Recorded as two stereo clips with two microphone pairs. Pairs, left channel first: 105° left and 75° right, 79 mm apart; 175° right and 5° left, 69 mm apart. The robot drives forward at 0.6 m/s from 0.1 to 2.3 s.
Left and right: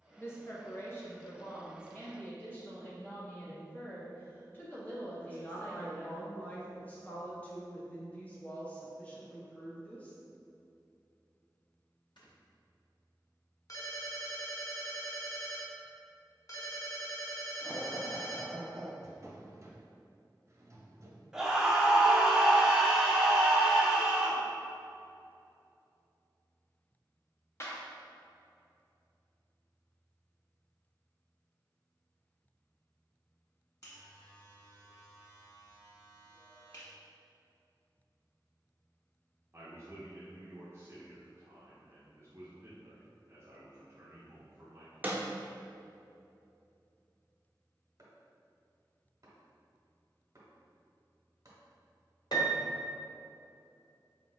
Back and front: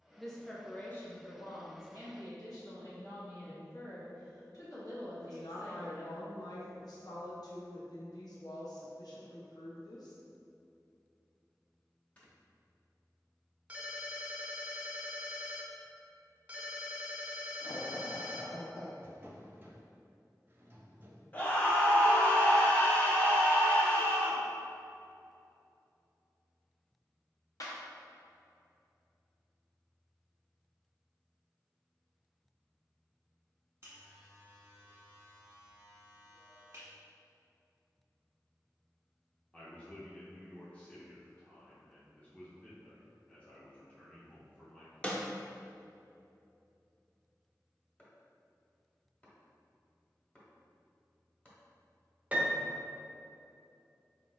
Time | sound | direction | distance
0.2 | a woman speaking | 95° left | 0.8 m
5.2 | a woman speaking | 170° left | 0.7 m
12.2 | snoring | 115° left | 0.9 m
13.7 | a ringtone | 70° left | 0.7 m
17.6 | laughter | 135° right | 0.5 m
19.0 | a drawer | 45° right | 0.5 m
21.3 | a scream | 155° right | 0.7 m
27.6 | a clap | 155° left | 0.8 m
33.8 | a buzzer | 55° left | 1.1 m
39.5 | a man speaking | 120° right | 0.7 m
45.0 | a snare drum | 125° right | 0.6 m
48.0 | chopping | 110° right | 1.0 m
52.3 | a piano | 75° left | 0.6 m